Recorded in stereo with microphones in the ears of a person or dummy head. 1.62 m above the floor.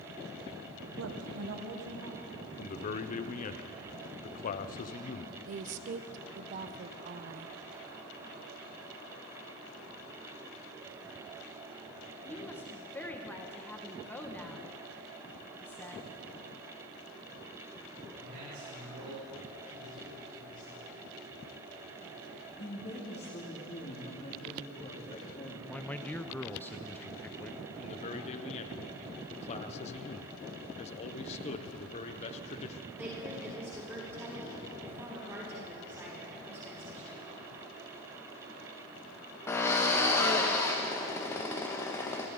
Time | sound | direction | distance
1.0 | a woman speaking | 70° right (ahead or behind) | 0.9 m
2.6 | a man speaking | 40° left (ahead or behind) | 0.7 m
5.5 | a woman speaking | 45° right (ahead or behind) | 0.7 m
12.2 | a woman speaking | 5° left (ahead or behind) | 0.9 m
18.2 | a man speaking | 70° right (ahead or behind) | 7.5 m
22.6 | a woman speaking | 25° left (ahead or behind) | 2.5 m
25.7 | a man speaking | 5° left (ahead or behind) | 0.7 m
27.8 | a man speaking | 40° left (ahead or behind) | 1.0 m
33.0 | a woman speaking | 20° right (ahead or behind) | 5 m
39.5 | a drill | 10° left (ahead or behind) | 0.9 m